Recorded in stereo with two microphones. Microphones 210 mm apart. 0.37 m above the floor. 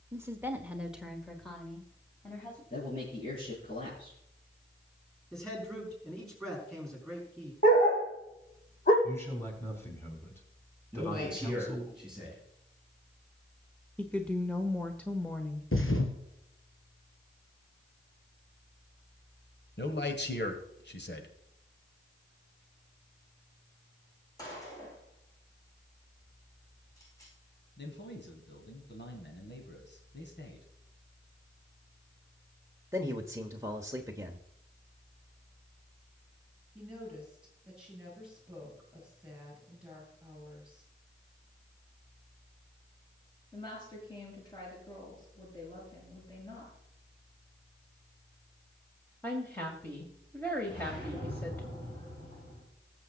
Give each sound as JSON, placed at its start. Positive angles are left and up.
{"t": 0.1, "sound": "a woman speaking", "side_deg": -10, "distance_m": 1.2}
{"t": 2.7, "sound": "a man speaking", "side_deg": 40, "distance_m": 5.5}
{"t": 5.3, "sound": "a man speaking", "side_deg": 0, "distance_m": 6.0}
{"t": 7.6, "sound": "a dog barking", "side_deg": 40, "distance_m": 3.5}
{"t": 9.0, "sound": "a man speaking", "side_deg": 10, "distance_m": 3.5}
{"t": 10.9, "sound": "a man speaking", "side_deg": -5, "distance_m": 7.5}
{"t": 14.0, "sound": "a woman speaking", "side_deg": 5, "distance_m": 0.9}
{"t": 15.7, "sound": "a thud", "side_deg": 80, "distance_m": 2.0}
{"t": 19.8, "sound": "a man speaking", "side_deg": 55, "distance_m": 1.5}
{"t": 24.4, "sound": "a gunshot", "side_deg": 15, "distance_m": 5.0}
{"t": 27.8, "sound": "a man speaking", "side_deg": 55, "distance_m": 2.5}
{"t": 32.9, "sound": "a man speaking", "side_deg": -15, "distance_m": 0.9}
{"t": 36.8, "sound": "a woman speaking", "side_deg": -5, "distance_m": 6.5}
{"t": 43.5, "sound": "a woman speaking", "side_deg": 20, "distance_m": 7.5}
{"t": 49.2, "sound": "a woman speaking", "side_deg": 10, "distance_m": 1.8}
{"t": 50.7, "sound": "a whoosh", "side_deg": 20, "distance_m": 6.5}